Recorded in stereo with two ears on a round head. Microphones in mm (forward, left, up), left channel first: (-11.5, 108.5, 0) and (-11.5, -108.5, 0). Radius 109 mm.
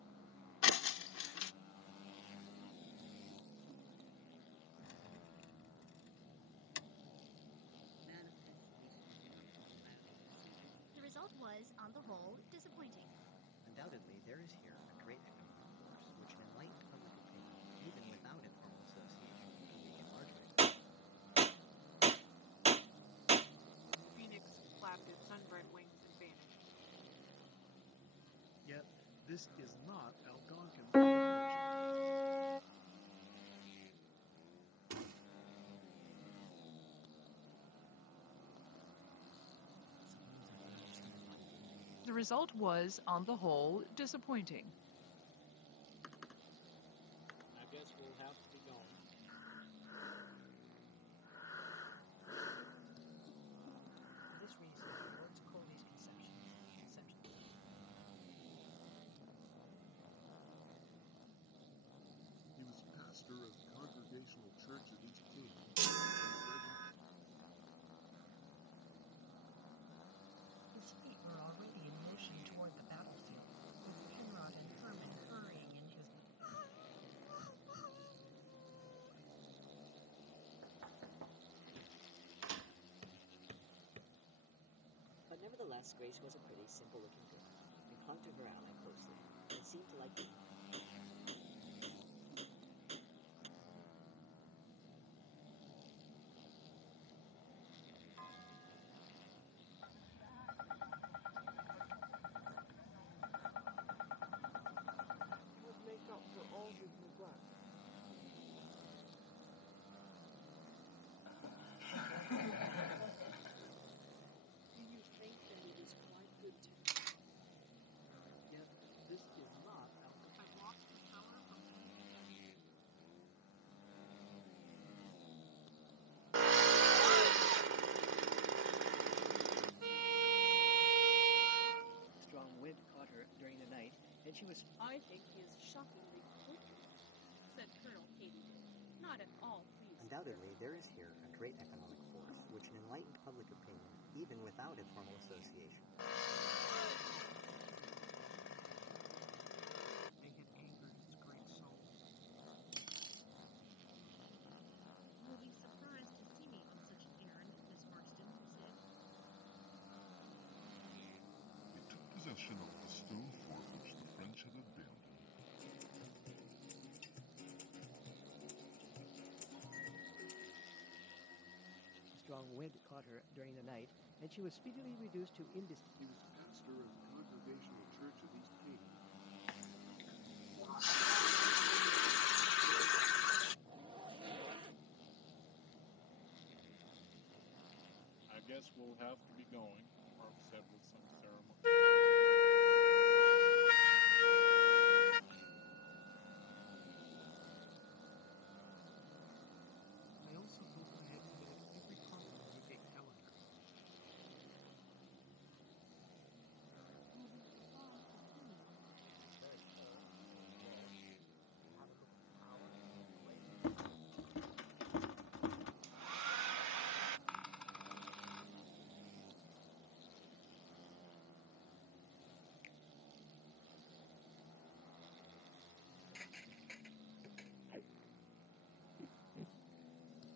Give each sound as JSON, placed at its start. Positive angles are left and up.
{"t": 0.6, "sound": "breaking glass", "side_deg": 55}
{"t": 4.8, "sound": "keys jangling", "side_deg": 50}
{"t": 8.1, "sound": "a woman speaking", "side_deg": -70}
{"t": 10.9, "sound": "a woman speaking", "side_deg": -50}
{"t": 13.6, "sound": "a man speaking", "side_deg": 50}
{"t": 20.6, "sound": "a gunshot", "side_deg": -25}
{"t": 24.1, "sound": "a woman speaking", "side_deg": 80}
{"t": 28.6, "sound": "a man speaking", "side_deg": 45}
{"t": 30.9, "sound": "a piano", "side_deg": 0}
{"t": 34.9, "sound": "a door slam", "side_deg": -75}
{"t": 40.0, "sound": "a man speaking", "side_deg": -80}
{"t": 42.0, "sound": "a woman speaking", "side_deg": 70}
{"t": 46.0, "sound": "typing on a keyboard", "side_deg": 0}
{"t": 47.5, "sound": "a man speaking", "side_deg": 25}
{"t": 49.3, "sound": "breathing", "side_deg": 15}
{"t": 54.3, "sound": "a man speaking", "side_deg": 75}
{"t": 57.2, "sound": "an explosion", "side_deg": -25}
{"t": 62.6, "sound": "a man speaking", "side_deg": 15}
{"t": 65.8, "sound": "a chime", "side_deg": -75}
{"t": 70.7, "sound": "a woman speaking", "side_deg": -85}
{"t": 76.2, "sound": "crying", "side_deg": 45}
{"t": 80.6, "sound": "knocking", "side_deg": -50}
{"t": 83.0, "sound": "hammering", "side_deg": -25}
{"t": 85.3, "sound": "a man speaking", "side_deg": -30}
{"t": 89.5, "sound": "a gunshot", "side_deg": -25}
{"t": 98.2, "sound": "a clunk", "side_deg": -85}
{"t": 99.8, "sound": "tapping", "side_deg": 60}
{"t": 105.5, "sound": "a woman speaking", "side_deg": -5}
{"t": 111.3, "sound": "laughter", "side_deg": 80}
{"t": 114.8, "sound": "a woman speaking", "side_deg": -35}
{"t": 116.8, "sound": "a camera shutter", "side_deg": -75}
{"t": 118.5, "sound": "a man speaking", "side_deg": 80}
{"t": 120.4, "sound": "a woman speaking", "side_deg": -75}
{"t": 126.3, "sound": "a drill", "side_deg": -55}
{"t": 129.8, "sound": "a violin", "side_deg": -70}
{"t": 132.2, "sound": "a man speaking", "side_deg": 35}
{"t": 134.8, "sound": "a woman speaking", "side_deg": 45}
{"t": 140.0, "sound": "a man speaking", "side_deg": -15}
{"t": 146.0, "sound": "a drill", "side_deg": 55}
{"t": 150.2, "sound": "a woman speaking", "side_deg": 75}
{"t": 152.7, "sound": "cutlery clinking", "side_deg": -20}
{"t": 155.2, "sound": "a woman speaking", "side_deg": 35}
{"t": 161.7, "sound": "a man speaking", "side_deg": 35}
{"t": 165.4, "sound": "a guitar", "side_deg": 35}
{"t": 169.5, "sound": "a bell", "side_deg": 90}
{"t": 172.1, "sound": "a man speaking", "side_deg": 0}
{"t": 176.0, "sound": "a man speaking", "side_deg": -70}
{"t": 179.5, "sound": "a running tap", "side_deg": 50}
{"t": 183.7, "sound": "a zipper", "side_deg": -20}
{"t": 188.3, "sound": "a man speaking", "side_deg": 30}
{"t": 191.6, "sound": "a flute", "side_deg": 35}
{"t": 195.3, "sound": "a bell", "side_deg": -45}
{"t": 200.2, "sound": "a man speaking", "side_deg": 40}
{"t": 207.1, "sound": "a woman speaking", "side_deg": -20}
{"t": 209.2, "sound": "a man speaking", "side_deg": 85}
{"t": 213.6, "sound": "a rattle", "side_deg": 55}
{"t": 215.8, "sound": "a hair dryer", "side_deg": -80}
{"t": 217.3, "sound": "a dropped coin", "side_deg": 5}
{"t": 222.6, "sound": "a finger snap", "side_deg": 85}
{"t": 225.8, "sound": "dishes clattering", "side_deg": 0}
{"t": 227.7, "sound": "tape being pulled", "side_deg": -5}